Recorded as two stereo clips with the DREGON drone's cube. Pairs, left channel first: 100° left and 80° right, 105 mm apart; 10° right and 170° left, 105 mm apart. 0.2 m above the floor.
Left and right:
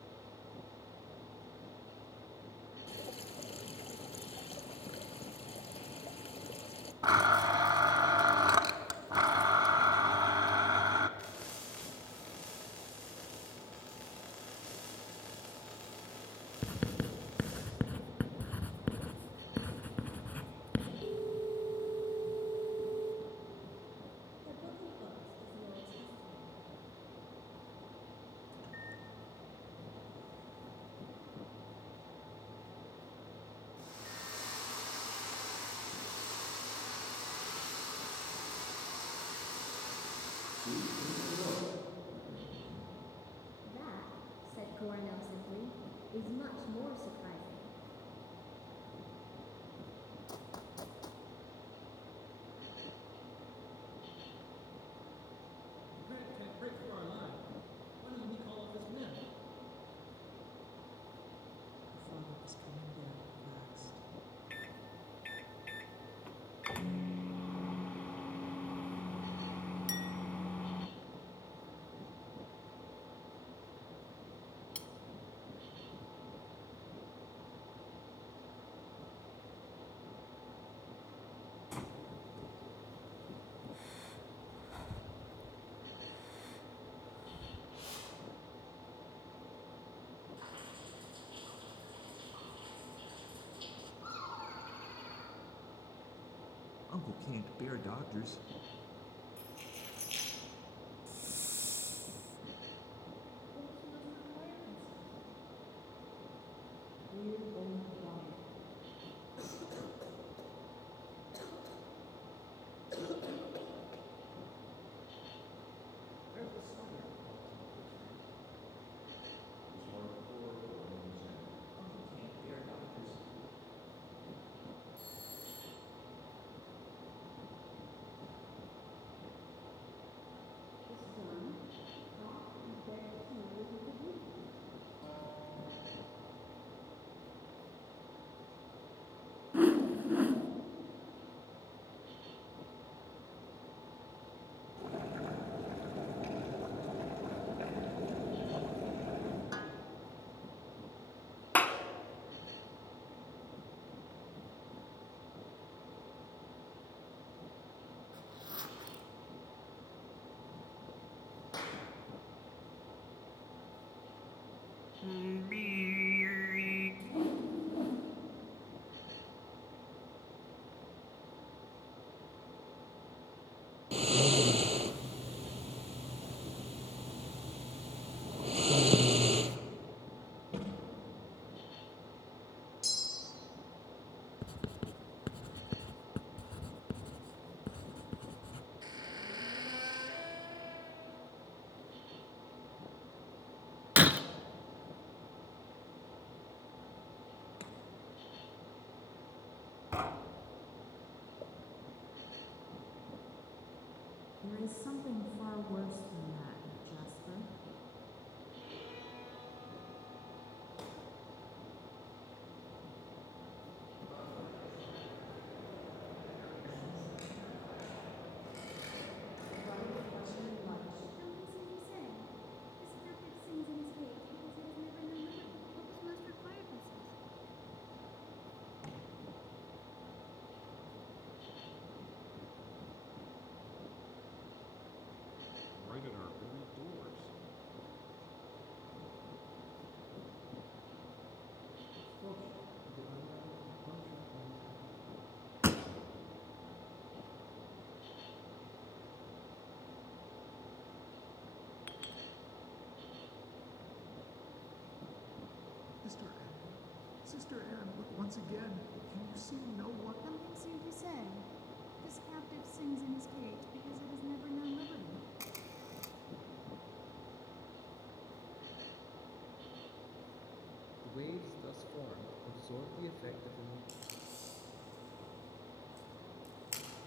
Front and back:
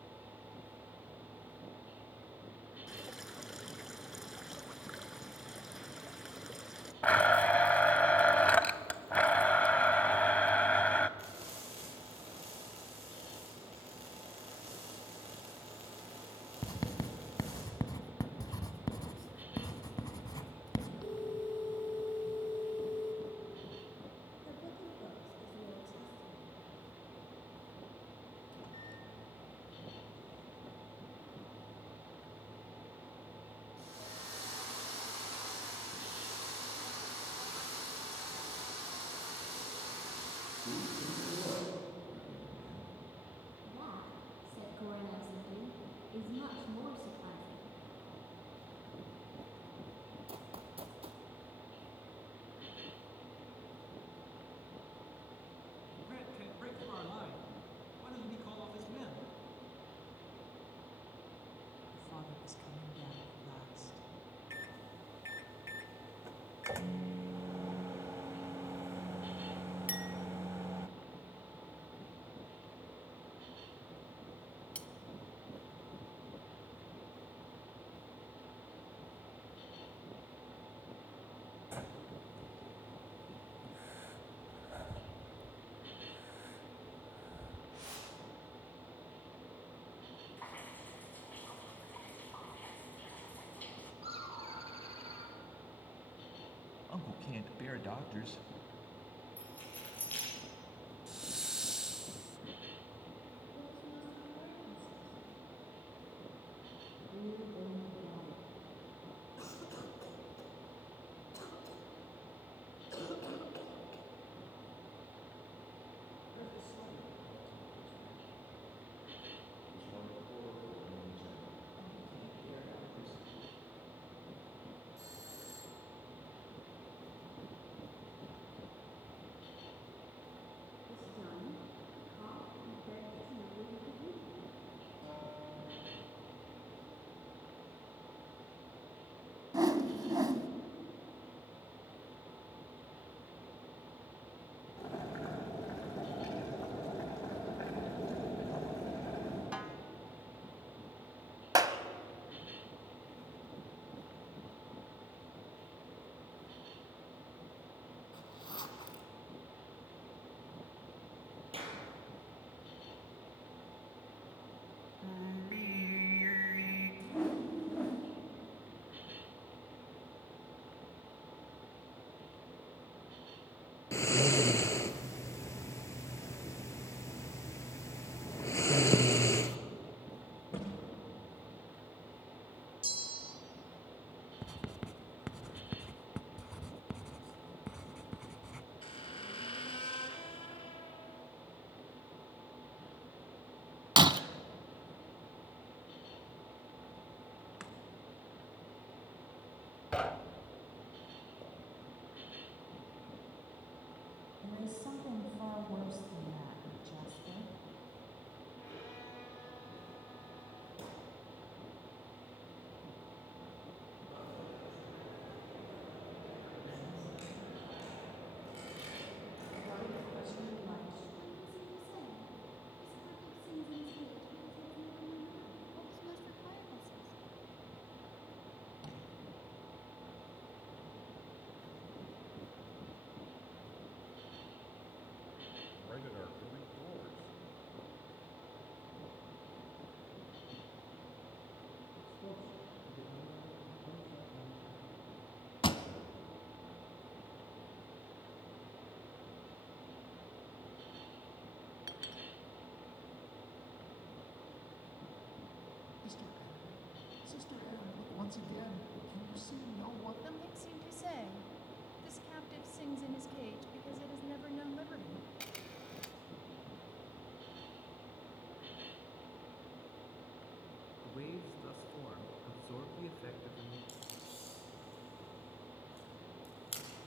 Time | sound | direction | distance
2.9 | dripping | 85° left | 0.7 m
7.0 | a blender | 80° right | 0.8 m
11.2 | frying | straight behind | 8 m
16.6 | writing | 30° left | 1.3 m
21.0 | a phone ringing | 45° right | 2 m
24.4 | a woman speaking | 65° right | 5.5 m
28.5 | a microwave | 15° right | 2.0 m
33.8 | a drill | straight behind | 10 m
40.6 | a man speaking | 105° right | 5.5 m
43.6 | a woman speaking | 155° left | 2 m
50.3 | running footsteps | 150° left | 1.3 m
56.1 | a man speaking | 105° right | 3 m
61.9 | a woman speaking | 70° right | 1.9 m
64.5 | a microwave | 160° left | 0.8 m
69.9 | a clink | 115° right | 1.1 m
74.8 | cutlery clinking | 45° left | 0.8 m
81.7 | breathing | 170° right | 1.3 m
87.7 | a whoosh | 120° left | 9.5 m
90.4 | dripping | 80° right | 1.7 m
94.0 | laughter | 170° left | 4 m
96.9 | a man speaking | 65° left | 1.2 m
99.4 | keys jangling | 85° right | 7 m
101.1 | a hiss | 110° right | 0.6 m
103.5 | a woman speaking | 25° left | 6 m
107.1 | a woman speaking | 175° right | 3.5 m
109.4 | a cough | 50° left | 3 m
116.3 | a man speaking | straight ahead | 3.5 m
119.7 | a man speaking | 115° right | 8 m
121.8 | a man speaking | 175° right | 8.5 m
125.0 | a doorbell | 120° left | 3.5 m
130.9 | a woman speaking | 125° right | 3 m
135.0 | a guitar | 140° left | 6 m
139.5 | a whoosh | 145° right | 1.1 m
144.8 | boiling | 70° right | 8.5 m
149.5 | a snare drum | 115° right | 1.6 m
151.6 | a clap | 160° left | 1.0 m
158.1 | a zipper | 40° right | 2 m
161.5 | a clap | 150° left | 4.5 m
165.0 | singing | straight behind | 0.9 m
167.0 | a whoosh | 70° left | 3.5 m
173.9 | snoring | 70° right | 0.9 m
180.5 | a thud | 75° right | 8.5 m
182.8 | a bell | 170° right | 2 m
184.4 | writing | 90° left | 0.6 m
188.8 | a squeak | 30° right | 1.2 m
194.0 | breaking glass | 150° right | 0.6 m
197.6 | chopping | 85° left | 1.8 m
199.9 | knocking | 80° right | 0.7 m
201.4 | a pop | 135° left | 1.2 m
204.4 | a woman speaking | 165° left | 1.8 m
208.6 | a violin | 75° right | 5.5 m
210.8 | a gunshot | 165° right | 7 m
214.1 | a dropped coin | 160° left | 9.5 m
219.5 | a woman speaking | 135° left | 9.5 m
221.2 | a woman speaking | 35° left | 2.5 m
225.8 | a woman speaking | 25° left | 1.5 m
228.8 | tapping | 145° right | 2.5 m
235.7 | a man speaking | 30° left | 1.0 m
241.9 | a man speaking | 50° right | 3.5 m
245.6 | a pop | 20° right | 0.9 m
251.9 | a clink | 160° left | 1.0 m
256.0 | a man speaking | 30° right | 2.0 m
260.2 | a woman speaking | 95° right | 1.1 m
265.4 | a camera shutter | 80° right | 0.9 m
271.0 | a man speaking | 55° left | 2 m
273.9 | tape being pulled | 15° right | 4 m